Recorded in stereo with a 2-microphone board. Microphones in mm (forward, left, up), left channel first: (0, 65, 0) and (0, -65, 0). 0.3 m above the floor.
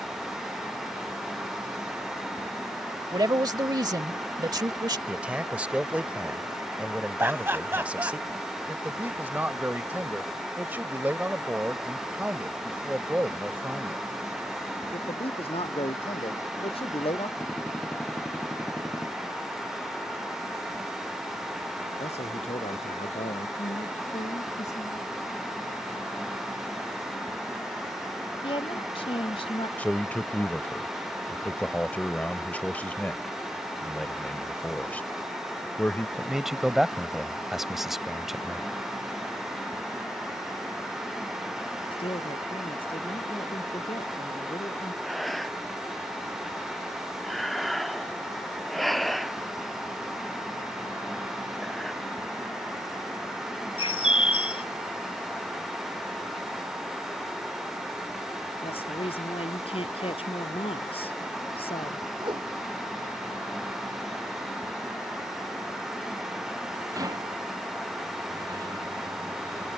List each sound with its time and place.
3.1 s a woman speaking: 30° right (ahead or behind)
5.1 s a man speaking: 10° right (ahead or behind)
7.2 s laughter: 15° right (ahead or behind)
8.7 s a man speaking: 15° right (ahead or behind)
14.9 s a man speaking: 45° left (ahead or behind)
17.4 s a gunshot: 10° left (ahead or behind)
22.0 s a man speaking: 60° left (ahead or behind)
23.6 s a woman speaking: 60° left (ahead or behind)
28.4 s a woman speaking: 45° left (ahead or behind)
29.8 s a man speaking: 15° left (ahead or behind)
36.2 s a man speaking: centre (ahead or behind)
41.9 s a woman speaking: 45° left (ahead or behind)
45.0 s breathing: centre (ahead or behind)
53.8 s a bird: 45° left (ahead or behind)
58.6 s a woman speaking: 50° left (ahead or behind)
62.2 s a whoosh: 40° right (ahead or behind)
66.9 s a rattle: 25° right (ahead or behind)